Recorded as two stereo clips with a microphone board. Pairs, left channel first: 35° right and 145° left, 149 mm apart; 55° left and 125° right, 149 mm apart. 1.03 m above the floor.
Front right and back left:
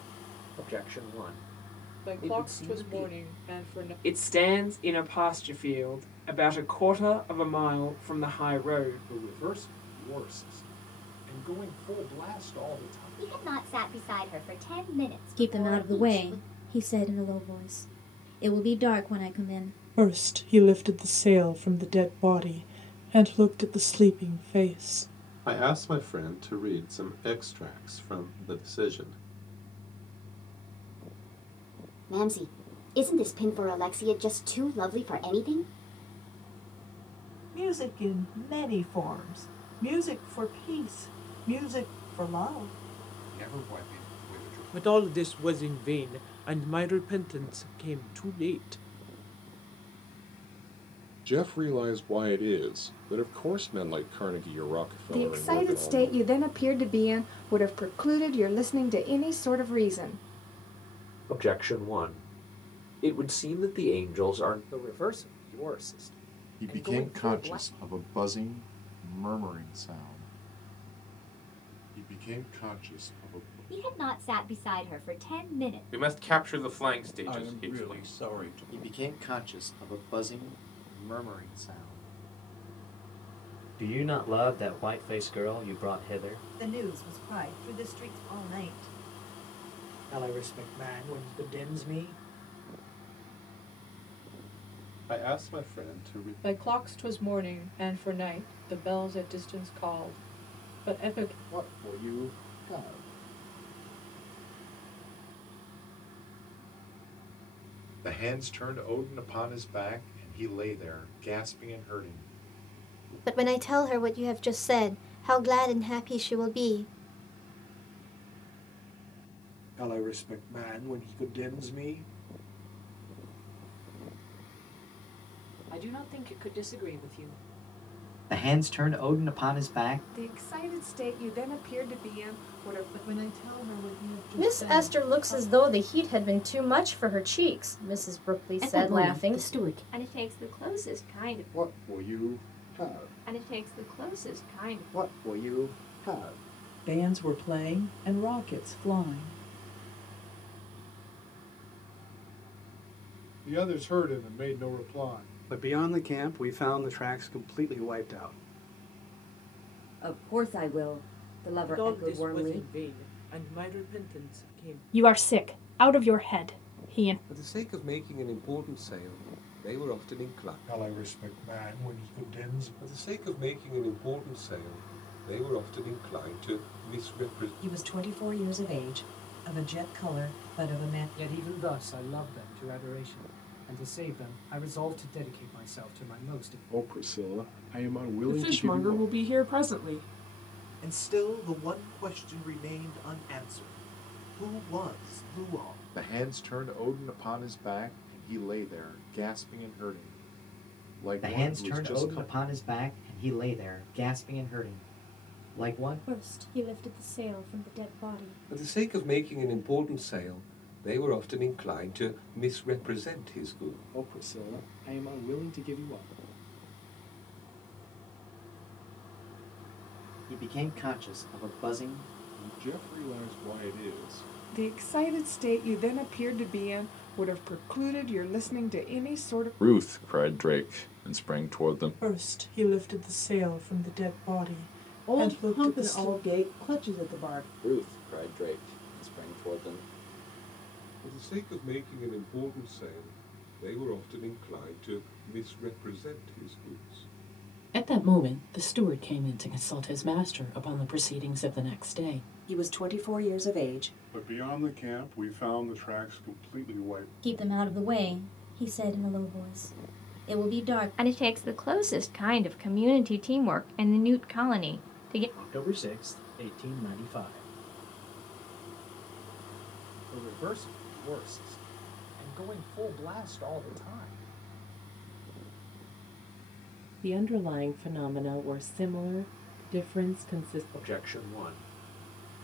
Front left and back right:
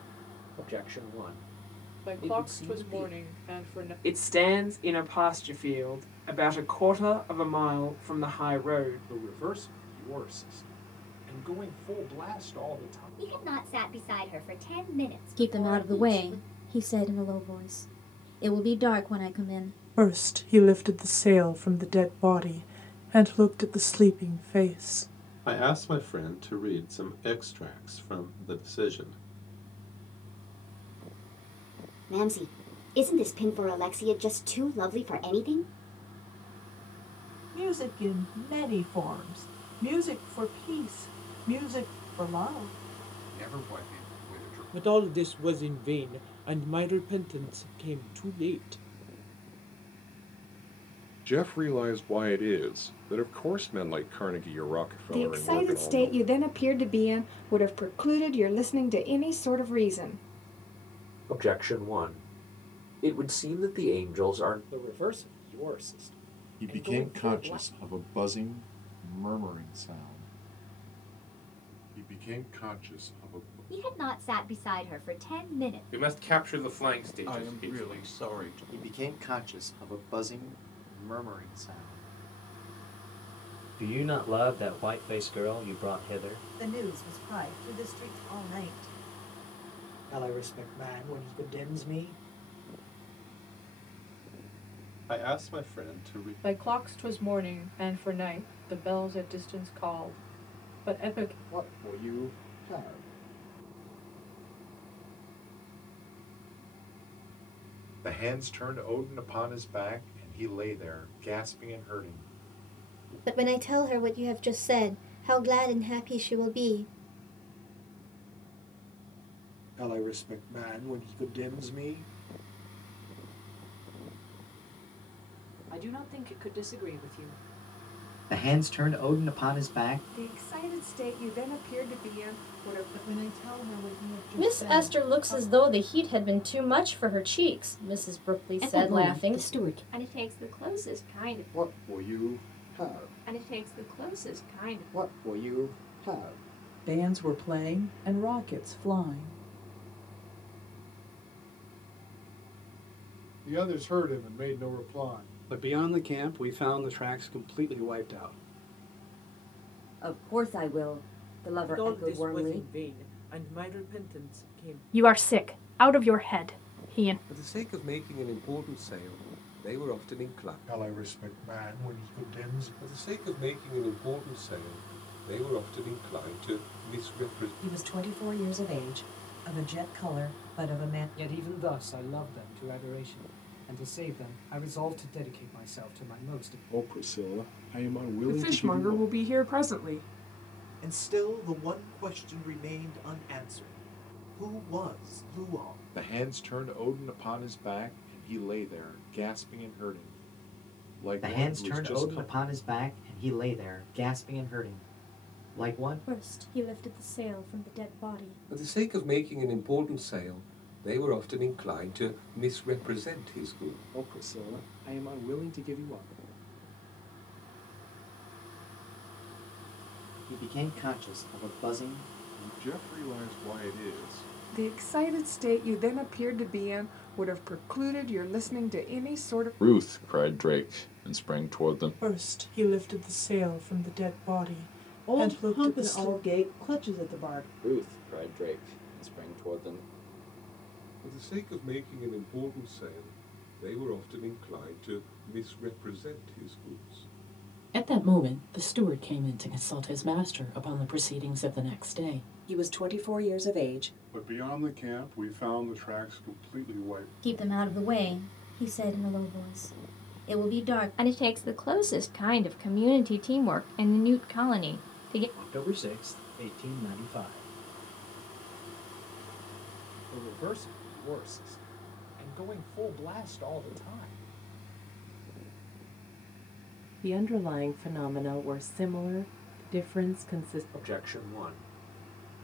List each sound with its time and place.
0.6 s a man speaking: 105° right, 0.8 m
2.0 s a woman speaking: 45° right, 2.5 m
4.0 s a woman speaking: 55° right, 1.7 m
9.1 s a man speaking: 40° right, 1.6 m
13.2 s a woman speaking: 45° left, 1.2 m
15.4 s a woman speaking: 5° right, 0.8 m
20.0 s a woman speaking: 165° left, 0.7 m
25.5 s a man speaking: 90° left, 1.0 m
32.1 s a woman speaking: 25° left, 1.1 m
37.5 s a woman speaking: 70° right, 2.5 m
43.3 s a man speaking: 45° right, 2.5 m
44.7 s a woman speaking: 120° right, 0.5 m
51.3 s a man speaking: 130° left, 0.6 m
55.1 s a woman speaking: 25° left, 0.9 m
61.3 s a man speaking: 60° right, 1.2 m
64.7 s a man speaking: 95° right, 0.6 m
66.6 s a man speaking: 150° right, 0.6 m
72.0 s a man speaking: 50° right, 1.5 m
73.7 s a woman speaking: 5° right, 0.8 m
75.9 s a man speaking: 50° left, 1.2 m
77.3 s a woman speaking: 25° right, 1.6 m
78.7 s a man speaking: 70° right, 0.9 m
83.8 s a man speaking: 75° right, 2 m
86.6 s a woman speaking: 60° right, 2.5 m
90.1 s a man speaking: 75° left, 1.2 m
95.1 s a man speaking: 30° right, 1.7 m
96.4 s a woman speaking: 45° right, 1.9 m
101.5 s a man speaking: 15° left, 1.2 m
108.0 s a man speaking: 50° right, 2 m
113.3 s a woman speaking: 125° right, 0.5 m
119.8 s a man speaking: 80° right, 1.9 m
125.7 s a woman speaking: 50° right, 2 m
128.3 s a man speaking: 65° left, 1.5 m
130.1 s a woman speaking: 55° left, 1.4 m
132.9 s a woman speaking: 50° right, 2.5 m
134.4 s a woman speaking: 160° right, 0.6 m
138.6 s a woman speaking: 85° left, 1.1 m
139.9 s a woman speaking: 80° right, 2 m
141.5 s a man speaking: 10° right, 1.3 m
143.3 s a woman speaking: 45° left, 1.2 m
144.9 s a man speaking: 95° right, 0.8 m
146.9 s a woman speaking: 60° right, 1.2 m
153.4 s a man speaking: 60° right, 1.3 m
155.5 s a man speaking: 95° right, 0.6 m
160.0 s a woman speaking: 10° right, 0.9 m
161.7 s a woman speaking: 20° right, 1.3 m
164.9 s a woman speaking: 20° right, 0.5 m
167.3 s a man speaking: 5° left, 0.5 m
170.7 s a man speaking: 65° right, 2.5 m
172.8 s a man speaking: 80° right, 2.5 m
177.6 s a woman speaking: 50° right, 2.5 m
181.2 s a man speaking: 10° left, 1.3 m
186.7 s a man speaking: 65° left, 0.8 m
188.3 s a woman speaking: straight behind, 0.8 m
190.8 s a man speaking: 85° right, 1.9 m
195.9 s a man speaking: 20° left, 0.8 m
201.2 s a man speaking: 35° right, 1.6 m
206.1 s a woman speaking: 110° left, 0.6 m
208.5 s a man speaking: 65° right, 1.7 m
213.9 s a man speaking: 55° right, 1.0 m
220.3 s a man speaking: 55° left, 1.1 m
222.6 s a man speaking: 130° left, 1.2 m
224.5 s a woman speaking: 55° right, 0.8 m
229.6 s a man speaking: 20° left, 0.6 m
232.0 s a woman speaking: 75° right, 2.5 m
235.1 s a woman speaking: 15° left, 0.8 m
237.6 s a man speaking: 85° right, 2 m
241.0 s a man speaking: 70° right, 1.6 m
247.7 s a woman speaking: 75° right, 1.4 m
252.5 s a woman speaking: 80° right, 2 m
254.1 s a man speaking: 70° right, 2 m
257.2 s a woman speaking: 95° left, 1.1 m
261.0 s a woman speaking: 70° left, 0.6 m
265.4 s a man speaking: 75° right, 1.4 m
270.1 s a man speaking: 90° left, 1.2 m
277.0 s a woman speaking: 165° left, 0.7 m
280.7 s a man speaking: 65° right, 2 m